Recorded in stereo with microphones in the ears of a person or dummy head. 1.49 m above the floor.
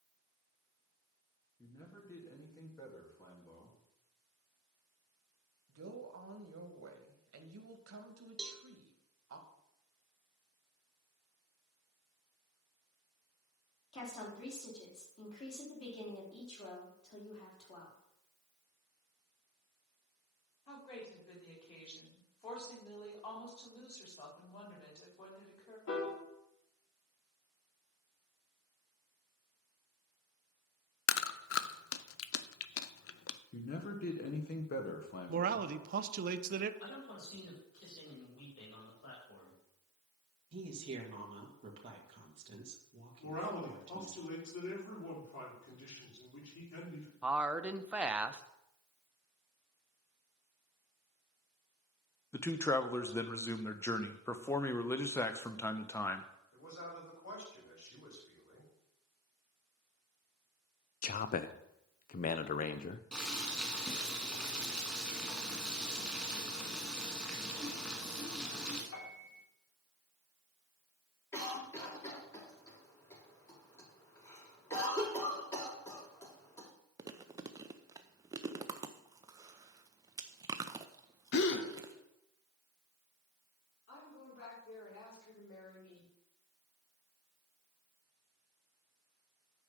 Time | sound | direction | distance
1.6 | a man speaking | 25° left (ahead or behind) | 3 m
5.7 | a man speaking | 80° right | 1.6 m
8.4 | a cowbell | centre (ahead or behind) | 1.1 m
13.9 | a woman speaking | 35° left (ahead or behind) | 3.5 m
20.7 | a woman speaking | 30° left (ahead or behind) | 4 m
25.9 | a piano | 80° left | 2.5 m
31.1 | chewing | 80° left | 0.6 m
33.5 | a man speaking | 50° left (ahead or behind) | 1.4 m
35.3 | a man speaking | 50° right (ahead or behind) | 0.6 m
36.8 | a man speaking | 85° left | 4 m
40.5 | a woman speaking | 30° right (ahead or behind) | 1.7 m
43.2 | a man speaking | 75° left (ahead or behind) | 3.5 m
47.2 | a woman speaking | 10° right (ahead or behind) | 0.5 m
52.3 | a man speaking | 10° left (ahead or behind) | 0.7 m
56.5 | a man speaking | 80° left | 4.5 m
61.0 | a man speaking | 45° left (ahead or behind) | 0.7 m
63.1 | boiling | centre (ahead or behind) | 2 m
68.9 | a piano | 65° left (ahead or behind) | 3 m
71.3 | a cough | 20° left (ahead or behind) | 4 m
77.0 | chewing | 25° right (ahead or behind) | 0.5 m
81.3 | a gasp | 65° left (ahead or behind) | 1.2 m
83.9 | a woman speaking | 55° left (ahead or behind) | 4.5 m